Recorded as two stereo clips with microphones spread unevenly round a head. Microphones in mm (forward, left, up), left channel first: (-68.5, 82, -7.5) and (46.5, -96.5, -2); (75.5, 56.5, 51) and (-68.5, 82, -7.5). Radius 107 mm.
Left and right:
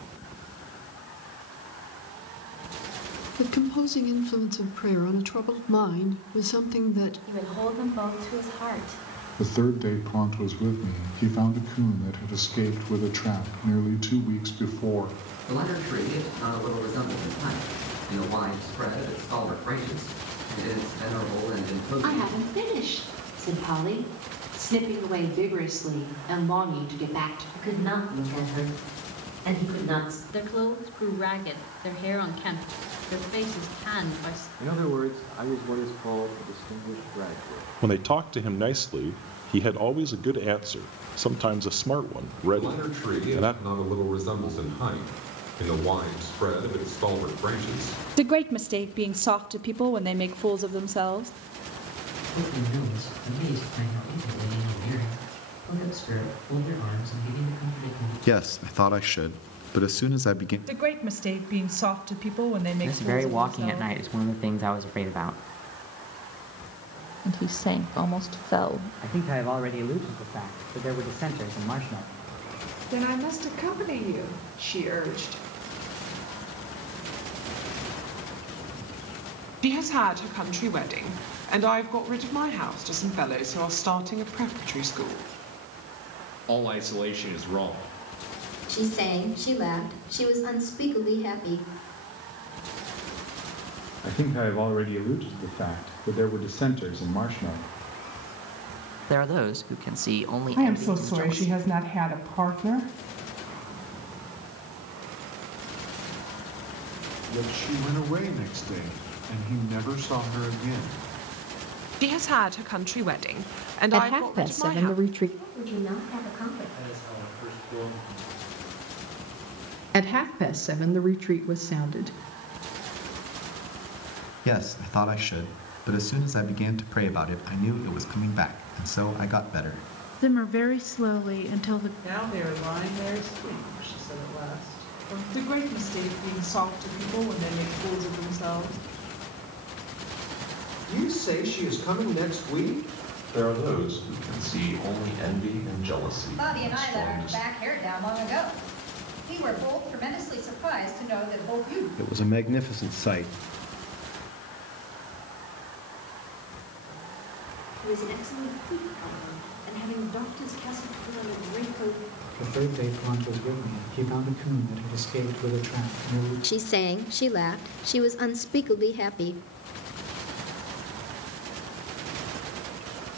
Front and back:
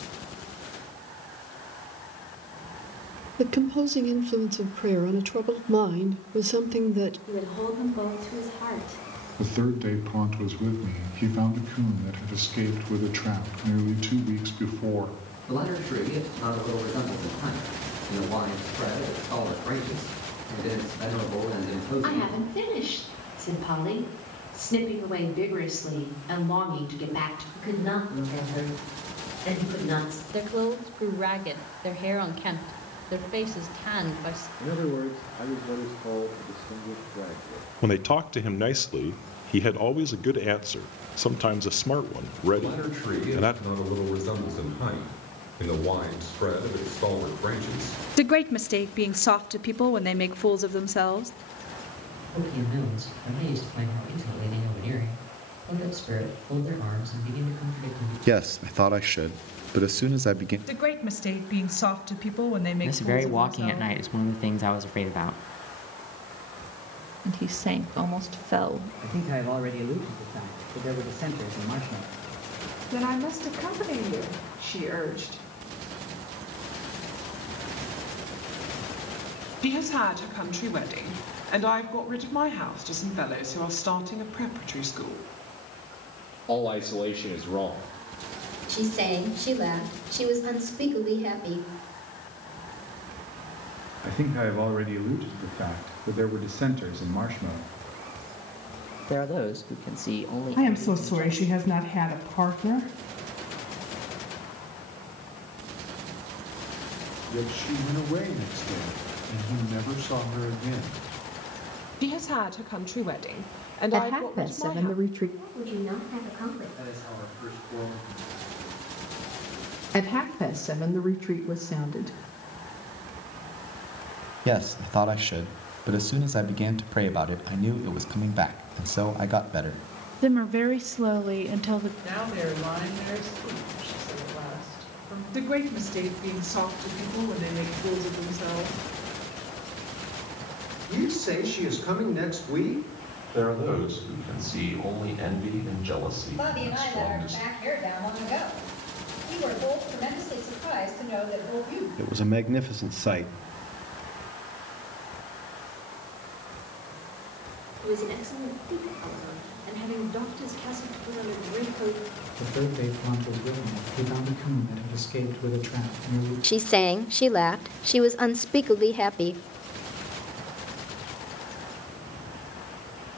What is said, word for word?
The composing influence of prayer on a troubled mind was something that he would hold them both to his heart. The third day Quandt was with me, he found a coon that had escaped with a trap nearly two weeks before. The ladder tree not a little resembling the plant. In the wide spread of taller branches, it is venerable and imposing. I haven't finished, said Polly, snipping away vigorously and longing to get back to her. He could not look at her, and he could not. Their clothes grew ragged, their hair unkempt, their faces tanned by... In other words, I was what is called a distinguished graduate. When they talked to him nicely, he had always a good answer, sometimes a smart one, ready. The ladder tree and that not a little resembles in height, in the wide spread of its stalwart branches. It's a great mistake being soft to people when they make fools of themselves. What you know is amazed by how intimately they know Mary. Look up Spirit, fold their arms, and begin to contradict him. Yes, I thought I should. But as soon as I began... It's a great mistake being soft to people when they make fools of themselves. This very walking at night is one of the things I was afraid about. And he sank, almost fell. I think I have already alluded to the fact that there were dissenters in Marshmallow. Then I must accompany you, she urged. He has had a country wedding, and I've got rid of my house to some fellows who are starting a preparatory school. All isolation is wrong. She sang, she laughed, she was unspeakably happy. I think I have already alluded to the fact that there were dissenters in Marshmallow. There are those who can see only... I am so sorry she has not had a partner. Yet she went away next day, and he never saw her again. She has had her country wedding, and at half past seven, the retreat. Would you not have a conflict? That is how I first formed. At half past seven, the retreat was sounded. Yes, I thought I should, but as soon as I began to pray about it, I knew it was coming back, and so I got better. Simmer very slowly until the... Now they are lying there asleep, she said at last. It's a great mistake being soft to people when they make fools of themselves. You say she is coming next week? There are those who can see only envy and jealousy. Bobby and I let our back hair down long ago. We were both tremendously surprised to know that both you... It was a magnificent sight. He was in excellent plight, however, and having doffed his cassock to put on a greatcoat... The third day Quandt was with me, he found a coon that had escaped with a trap nearly... She sang, she laughed, she was unspeakably happy.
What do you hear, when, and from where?
3.4 s a woman speaking: 130° left, 0.8 m
7.3 s a woman speaking: 55° right, 3.5 m
9.4 s a man speaking: 165° right, 2.0 m
15.5 s a man speaking: 100° right, 9 m
22.0 s a woman speaking: 40° right, 3.5 m
27.6 s a woman speaking: 70° right, 7 m
30.3 s a woman speaking: 155° left, 1.8 m
34.6 s a man speaking: 65° right, 1.4 m
37.8 s a man speaking: 10° left, 0.6 m
42.6 s a man speaking: 40° right, 4.5 m
48.2 s a woman speaking: 10° left, 0.6 m
52.3 s a man speaking: 165° left, 3.5 m
58.3 s a man speaking: 140° left, 0.5 m
60.7 s a woman speaking: straight ahead, 1.2 m
62.8 s a man speaking: 25° left, 0.9 m
67.2 s a woman speaking: 165° right, 0.7 m
69.0 s a man speaking: 140° right, 1.2 m
72.9 s a woman speaking: 110° right, 3 m
79.6 s a woman speaking: 50° right, 2 m
86.5 s a man speaking: 80° right, 3 m
88.7 s a woman speaking: 160° left, 3.5 m
94.0 s a man speaking: 170° right, 1.2 m
99.1 s a man speaking: 65° right, 0.6 m
100.6 s a woman speaking: 10° left, 1.1 m
107.3 s a man speaking: 60° right, 2.5 m
112.0 s a woman speaking: 80° right, 0.6 m
113.9 s a woman speaking: 125° right, 0.6 m
115.4 s a woman speaking: 145° right, 7.5 m
116.8 s a man speaking: 110° right, 8.5 m
119.9 s a woman speaking: 95° right, 1.6 m
124.5 s a man speaking: 125° left, 1.1 m
130.2 s a woman speaking: 150° left, 0.6 m
132.0 s a woman speaking: 135° right, 6 m
135.3 s a woman speaking: 165° right, 3.5 m
140.9 s a man speaking: 170° right, 4.5 m
143.3 s a man speaking: 140° right, 7.5 m
146.4 s a woman speaking: 75° right, 9 m
152.0 s a man speaking: 170° left, 0.8 m
157.8 s a woman speaking: straight behind, 4 m
162.4 s a man speaking: 20° right, 1.7 m
166.4 s a woman speaking: 80° left, 0.5 m